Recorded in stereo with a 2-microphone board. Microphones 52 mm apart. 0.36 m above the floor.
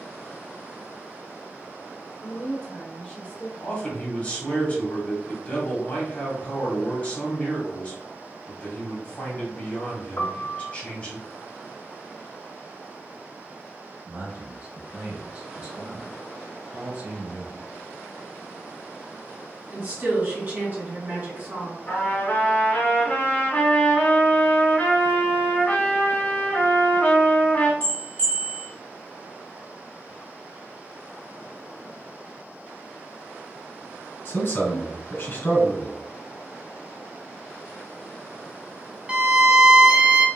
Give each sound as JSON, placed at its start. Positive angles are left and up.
{"t": 2.2, "sound": "a woman speaking", "side_deg": 25, "distance_m": 0.9}
{"t": 3.6, "sound": "a man speaking", "side_deg": 25, "distance_m": 1.4}
{"t": 10.2, "sound": "a piano", "side_deg": 45, "distance_m": 0.6}
{"t": 14.1, "sound": "a man speaking", "side_deg": -30, "distance_m": 2.0}
{"t": 19.7, "sound": "a woman speaking", "side_deg": -35, "distance_m": 1.8}
{"t": 21.9, "sound": "a trumpet", "side_deg": 25, "distance_m": 1.3}
{"t": 27.8, "sound": "a bell", "side_deg": 20, "distance_m": 1.7}
{"t": 34.2, "sound": "a man speaking", "side_deg": 40, "distance_m": 1.6}
{"t": 39.1, "sound": "a violin", "side_deg": -20, "distance_m": 0.5}